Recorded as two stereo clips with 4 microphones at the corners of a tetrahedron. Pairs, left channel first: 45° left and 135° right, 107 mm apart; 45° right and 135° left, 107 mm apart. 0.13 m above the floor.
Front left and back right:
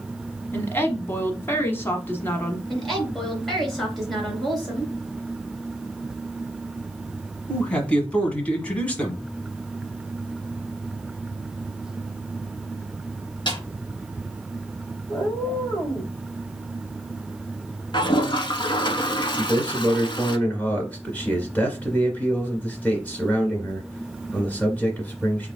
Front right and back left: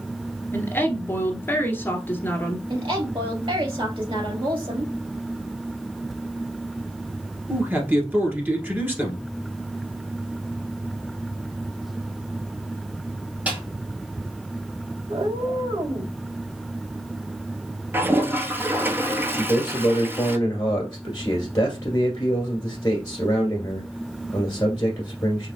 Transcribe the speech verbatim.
An egg boiled very soft is not un... An egg boiled very soft is not unwholesome. Who had the authority to introduce them? She boasts about her corn and hogs, but she is deaf to the appeals of the states surrounding her on the subject of spring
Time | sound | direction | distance
0.5 | a woman speaking | straight ahead | 1.1 m
2.7 | a woman speaking | 130° left | 2.5 m
7.5 | a man speaking | 105° left | 1.5 m
13.5 | a snare drum | 65° left | 2 m
15.1 | a cat meowing | 115° left | 2.5 m
17.9 | a toilet flushing | 75° left | 0.6 m
19.4 | a man speaking | 20° right | 1.5 m